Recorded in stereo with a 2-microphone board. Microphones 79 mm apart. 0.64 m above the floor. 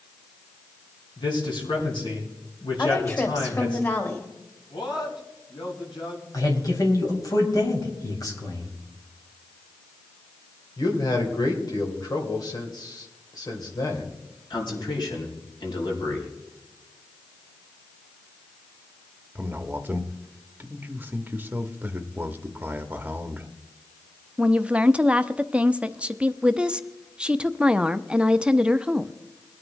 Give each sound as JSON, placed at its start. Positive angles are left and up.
{"t": 1.2, "sound": "a man speaking", "side_deg": 80, "distance_m": 5.5}
{"t": 2.8, "sound": "a woman speaking", "side_deg": 35, "distance_m": 3.0}
{"t": 4.7, "sound": "a man speaking", "side_deg": 75, "distance_m": 5.0}
{"t": 6.3, "sound": "a man speaking", "side_deg": 50, "distance_m": 4.0}
{"t": 10.8, "sound": "a man speaking", "side_deg": 55, "distance_m": 3.0}
{"t": 14.5, "sound": "a man speaking", "side_deg": 75, "distance_m": 4.5}
{"t": 19.4, "sound": "a man speaking", "side_deg": -20, "distance_m": 1.0}
{"t": 24.4, "sound": "a woman speaking", "side_deg": -15, "distance_m": 0.6}
{"t": 26.4, "sound": "a woman speaking", "side_deg": -10, "distance_m": 0.6}